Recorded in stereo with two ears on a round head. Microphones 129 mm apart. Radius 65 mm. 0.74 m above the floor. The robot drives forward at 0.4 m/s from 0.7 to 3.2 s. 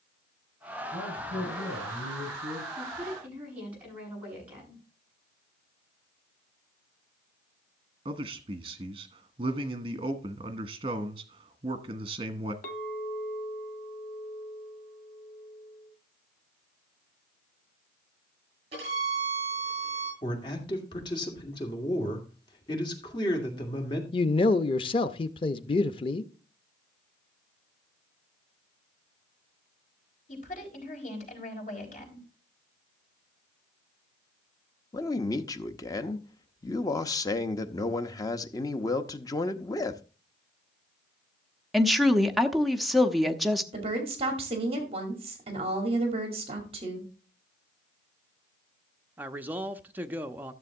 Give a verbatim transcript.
and put it in her hand and ran away again. Other species living in the open under stones work in the same way. For an active participant in the war, it is clear that the momentum. You know yourself he plays beautifully. He put it in her hand and ran away again. When we meet you again, you are saying that no one has any will to join it with. And truly, I believe Sylvia just... The bird stopped singing at once, and all the other birds stopped too. I resolved to go on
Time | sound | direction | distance
0.9 | a man speaking | 75° right (ahead or behind) | 4 m
2.8 | a woman speaking | 10° right (ahead or behind) | 7 m
8.1 | a man speaking | 35° right (ahead or behind) | 1.1 m
12.6 | a clink | 60° left (ahead or behind) | 1.1 m
18.7 | a violin | 50° right (ahead or behind) | 8.5 m
20.2 | a man speaking | 35° left (ahead or behind) | 2.5 m
24.1 | a man speaking | 35° left (ahead or behind) | 0.6 m
30.3 | a woman speaking | 55° left (ahead or behind) | 4 m
34.9 | a man speaking | 25° left (ahead or behind) | 0.8 m
41.7 | a woman speaking | centre (ahead or behind) | 0.8 m
43.7 | a woman speaking | 45° right (ahead or behind) | 2 m
49.2 | a man speaking | 15° right (ahead or behind) | 0.8 m